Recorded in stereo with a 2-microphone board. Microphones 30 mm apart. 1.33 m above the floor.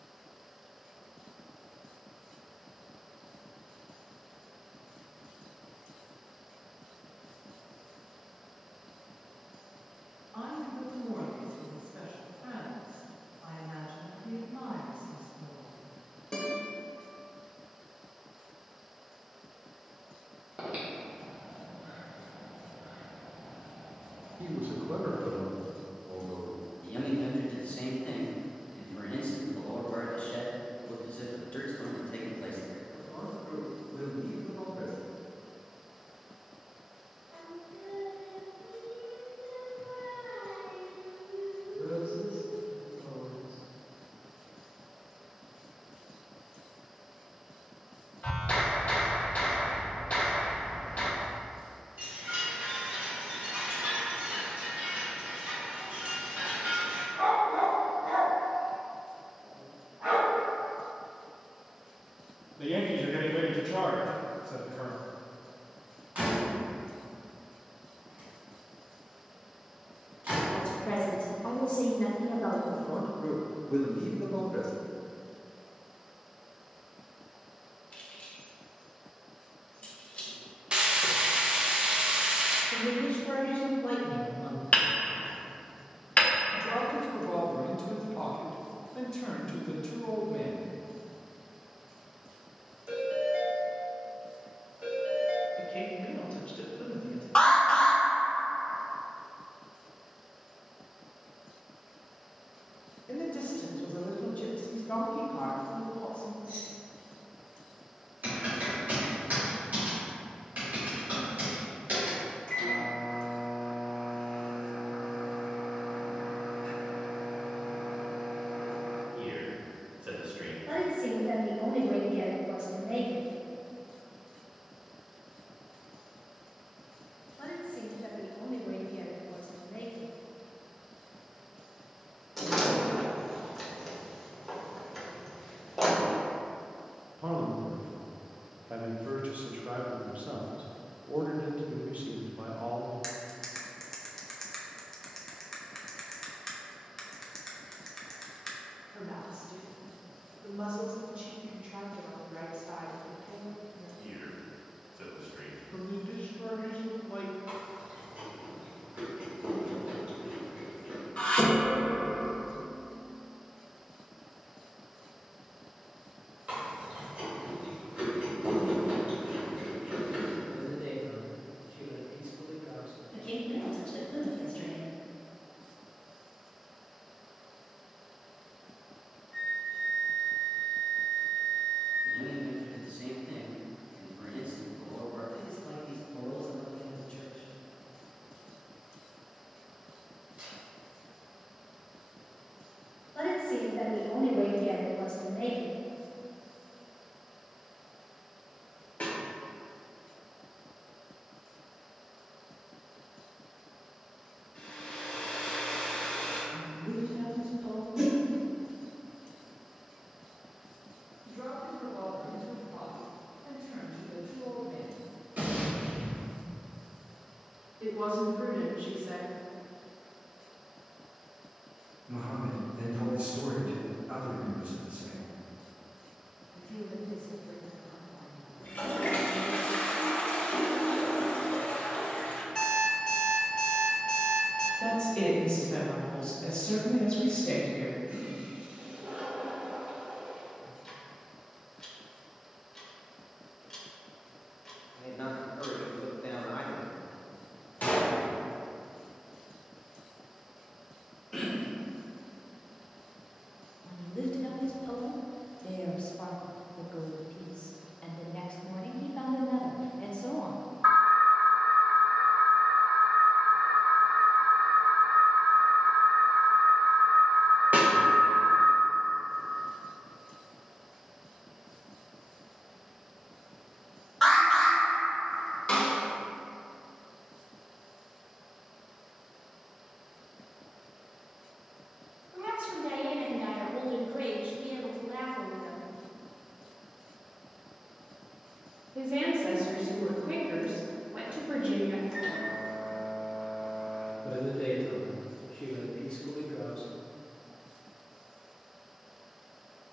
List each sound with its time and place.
10.3 s a woman speaking: 80° right, 1.8 m
16.3 s a guitar: 25° left (ahead or behind), 0.7 m
20.6 s breathing: 50° right (ahead or behind), 0.9 m
24.4 s a man speaking: 75° right (ahead or behind), 0.6 m
26.8 s a man speaking: 50° left (ahead or behind), 0.8 m
32.9 s a man speaking: 55° left (ahead or behind), 1.2 m
37.3 s singing: 65° right (ahead or behind), 1.8 m
41.7 s a woman speaking: 65° right (ahead or behind), 1.7 m
48.2 s a clap: 55° left (ahead or behind), 1.2 m
52.0 s a chime: 80° right, 1.9 m
57.1 s a dog barking: 65° right (ahead or behind), 1.9 m
62.6 s a man speaking: 5° right (ahead or behind), 0.9 m
66.2 s a door slam: 65° right (ahead or behind), 1.9 m
70.5 s a woman speaking: 75° left (ahead or behind), 0.8 m
72.7 s a man speaking: 15° left (ahead or behind), 0.7 m
77.9 s keys jangling: 40° left (ahead or behind), 0.6 m
80.7 s frying: 30° right (ahead or behind), 0.6 m
82.7 s a man speaking: 65° left (ahead or behind), 0.5 m
84.7 s hammering: 50° left (ahead or behind), 0.7 m
86.5 s a man speaking: 20° left (ahead or behind), 0.6 m
92.9 s a ringtone: 55° right (ahead or behind), 1.7 m
95.6 s a woman speaking: 35° left (ahead or behind), 0.8 m
97.3 s an alarm: 30° left (ahead or behind), 0.5 m
103.1 s a woman speaking: 45° left (ahead or behind), 0.6 m
106.4 s keys jangling: 75° right (ahead or behind), 1.9 m
108.2 s typing on a keyboard: 80° right, 1.9 m
112.5 s a microwave: 45° left (ahead or behind), 1.2 m
119.1 s a man speaking: 30° right (ahead or behind), 0.9 m
120.7 s a woman speaking: 40° right (ahead or behind), 1.0 m
127.4 s a woman speaking: 50° left (ahead or behind), 0.6 m
132.4 s a door slam: 5° left (ahead or behind), 0.8 m
137.2 s a man speaking: 50° right (ahead or behind), 0.5 m
143.0 s cutlery clinking: 15° left (ahead or behind), 0.5 m
148.9 s a woman speaking: 40° right (ahead or behind), 0.9 m
154.0 s a man speaking: 20° right (ahead or behind), 1.0 m
155.7 s a man speaking: 55° left (ahead or behind), 0.6 m
157.5 s chewing: 65° right (ahead or behind), 1.5 m
161.2 s dishes clattering: 45° left (ahead or behind), 0.6 m
166.5 s chewing: 60° right (ahead or behind), 1.8 m
170.5 s a man speaking: 65° right (ahead or behind), 1.8 m
173.1 s a woman speaking: 65° left (ahead or behind), 1.3 m
179.3 s a flute: 5° left (ahead or behind), 0.6 m
182.0 s a man speaking: 65° right (ahead or behind), 1.9 m
185.3 s a man speaking: 45° left (ahead or behind), 1.2 m
190.4 s a camera shutter: 55° right (ahead or behind), 1.4 m
193.2 s a woman speaking: 55° left (ahead or behind), 1.4 m
199.0 s a snare drum: 50° left (ahead or behind), 0.7 m
204.6 s a hair dryer: 50° left (ahead or behind), 1.1 m
206.5 s a woman speaking: 65° right (ahead or behind), 1.7 m
208.0 s a whoosh: 20° right (ahead or behind), 0.6 m
211.2 s a man speaking: 50° right (ahead or behind), 1.4 m
215.4 s an explosion: 80° right, 1.9 m
217.8 s a woman speaking: 85° right, 1.6 m
222.1 s a man speaking: 75° right (ahead or behind), 1.6 m
226.5 s a woman speaking: 65° left (ahead or behind), 1.0 m
228.6 s a toilet flushing: 70° left (ahead or behind), 0.5 m
232.6 s an alarm clock: 30° left (ahead or behind), 1.0 m
234.8 s a woman speaking: 35° left (ahead or behind), 1.2 m
238.0 s a toilet flushing: 45° right (ahead or behind), 0.5 m
240.6 s ticking: 15° left (ahead or behind), 0.7 m
245.0 s a man speaking: 55° left (ahead or behind), 0.7 m
247.8 s a gunshot: 65° left (ahead or behind), 0.5 m
251.3 s throat clearing: 10° left (ahead or behind), 0.6 m
253.8 s a woman speaking: 35° left (ahead or behind), 0.5 m
260.8 s an alarm: 55° right (ahead or behind), 1.8 m
267.7 s a snare drum: 60° right (ahead or behind), 0.6 m
274.2 s an alarm: 5° left (ahead or behind), 1.1 m
275.7 s a snare drum: 40° left (ahead or behind), 1.0 m
282.3 s a woman speaking: 90° right, 1.5 m
288.9 s a woman speaking: 50° right (ahead or behind), 0.6 m
292.1 s a microwave: 25° right (ahead or behind), 0.7 m
294.2 s a man speaking: 45° left (ahead or behind), 0.7 m